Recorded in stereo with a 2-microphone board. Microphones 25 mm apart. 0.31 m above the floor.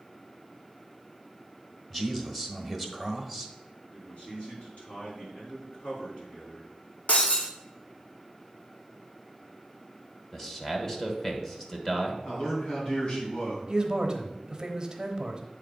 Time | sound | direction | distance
1.9 | a man speaking | 5° left (ahead or behind) | 1.2 m
3.9 | a man speaking | 65° left (ahead or behind) | 3.5 m
7.1 | breaking glass | 75° left (ahead or behind) | 1.6 m
10.3 | a man speaking | 20° left (ahead or behind) | 1.4 m
12.2 | a man speaking | 50° left (ahead or behind) | 3 m
13.7 | a man speaking | 30° right (ahead or behind) | 1.0 m